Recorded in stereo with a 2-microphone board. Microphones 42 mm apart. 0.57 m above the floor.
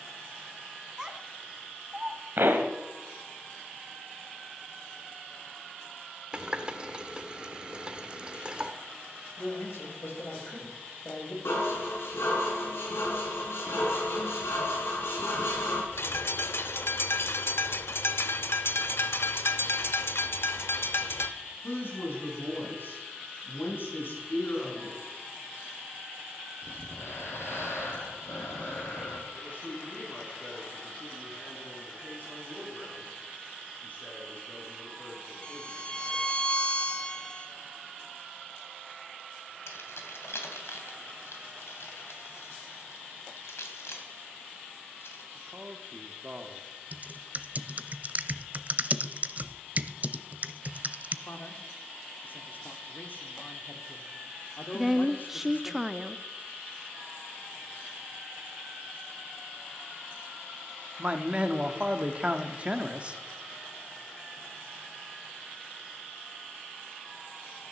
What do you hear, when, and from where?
1.0 s a child speaking: 20° right (ahead or behind), 2.5 m; by 2.2 s 25° right (ahead or behind), 1.8 m
2.4 s a pop: 60° right (ahead or behind), 1.3 m
6.3 s a running tap: 25° right (ahead or behind), 1.0 m
9.4 s a man speaking: 65° left (ahead or behind), 3.5 m
11.4 s dishes clattering: 75° left (ahead or behind), 4.5 m
15.9 s a bird: 70° left (ahead or behind), 0.8 m
21.6 s a woman speaking: 55° left (ahead or behind), 5 m
26.6 s breathing: 80° left, 3.5 m
29.3 s a man speaking: 45° left (ahead or behind), 7 m
35.4 s a violin: 25° left (ahead or behind), 2.5 m
39.7 s keys jangling: 80° left, 2.5 m
45.4 s a man speaking: 35° right (ahead or behind), 1.1 m
46.9 s typing on a keyboard: 40° right (ahead or behind), 0.6 m
51.3 s a man speaking: 45° left (ahead or behind), 1.6 m
54.7 s a woman speaking: 5° right (ahead or behind), 0.6 m
61.0 s a man speaking: 30° right (ahead or behind), 1.0 m